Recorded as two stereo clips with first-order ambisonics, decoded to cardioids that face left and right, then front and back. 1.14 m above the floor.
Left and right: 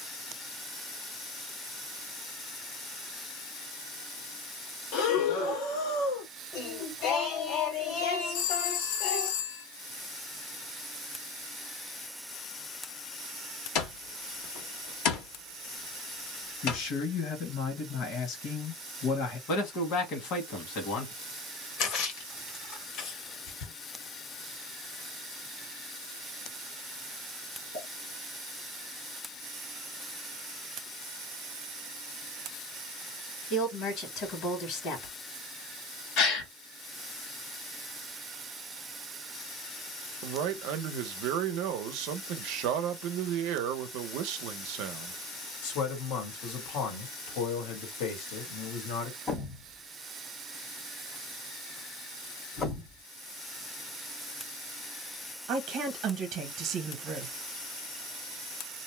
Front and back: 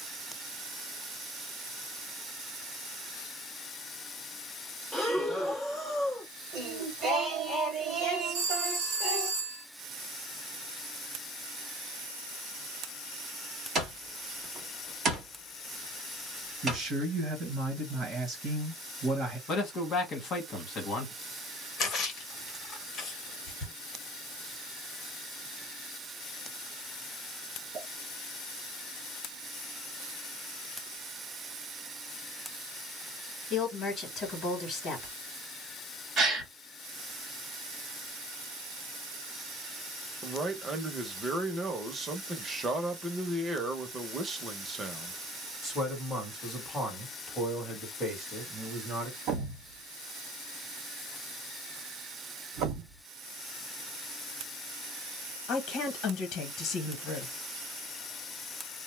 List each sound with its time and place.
4.9 s breathing: 90° left, 1.0 m
6.5 s singing: 115° left, 1.6 m
8.3 s a phone ringing: 125° left, 1.6 m
13.8 s an alarm clock: 110° left, 1.2 m
16.6 s a man speaking: 125° left, 1.7 m
19.5 s a man speaking: 55° left, 1.3 m
21.8 s a splash: 60° left, 1.2 m
27.7 s a pop: 125° left, 1.8 m
33.5 s a woman speaking: 65° left, 1.5 m
36.2 s a gasp: 120° left, 1.2 m
40.2 s a man speaking: 110° right, 0.6 m
45.6 s a man speaking: 85° left, 1.4 m
49.3 s a thud: 150° left, 0.9 m
55.5 s a woman speaking: 40° right, 1.0 m